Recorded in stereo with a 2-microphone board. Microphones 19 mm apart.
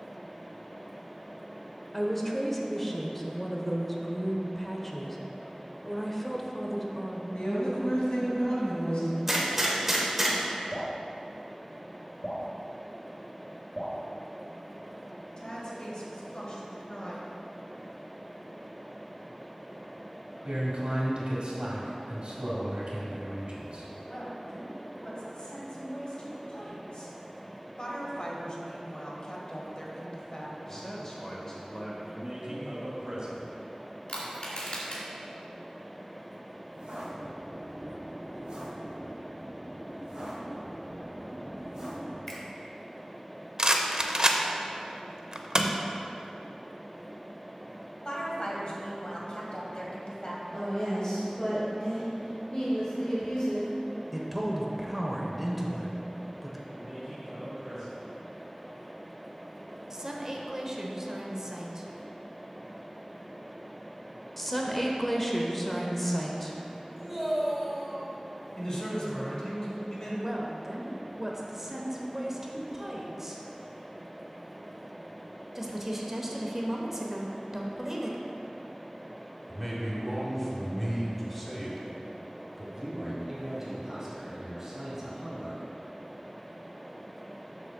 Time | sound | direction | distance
1.9 | a woman speaking | 10° left (ahead or behind) | 0.8 m
7.3 | a woman speaking | 70° left (ahead or behind) | 2 m
9.3 | a gunshot | 10° right (ahead or behind) | 1.3 m
10.7 | dripping | 30° left (ahead or behind) | 1.4 m
15.4 | a woman speaking | 45° left (ahead or behind) | 1.6 m
20.4 | a man speaking | 60° right (ahead or behind) | 1.9 m
24.1 | a woman speaking | 55° left (ahead or behind) | 2.5 m
27.8 | a woman speaking | 45° left (ahead or behind) | 1.2 m
30.6 | a man speaking | 30° left (ahead or behind) | 0.9 m
32.1 | a man speaking | 45° right (ahead or behind) | 1.3 m
34.1 | crushing | 65° left (ahead or behind) | 2 m
36.7 | footsteps | 60° right (ahead or behind) | 2.5 m
42.3 | a finger snap | 20° left (ahead or behind) | 1.2 m
43.6 | a rattle | 35° right (ahead or behind) | 0.5 m
48.0 | a woman speaking | 50° left (ahead or behind) | 1.6 m
50.5 | a woman speaking | 35° left (ahead or behind) | 1.7 m
54.1 | a man speaking | 5° right (ahead or behind) | 1.0 m
56.7 | a man speaking | centre (ahead or behind) | 2.0 m
59.9 | a woman speaking | 25° right (ahead or behind) | 0.9 m
64.4 | a woman speaking | 10° left (ahead or behind) | 0.8 m
67.0 | a man speaking | 10° right (ahead or behind) | 1.2 m
68.6 | a man speaking | 40° left (ahead or behind) | 2 m
70.2 | a woman speaking | 15° right (ahead or behind) | 0.9 m
75.5 | a woman speaking | 15° right (ahead or behind) | 0.9 m
79.5 | a man speaking | 10° left (ahead or behind) | 1.2 m
82.8 | a man speaking | 20° right (ahead or behind) | 2.5 m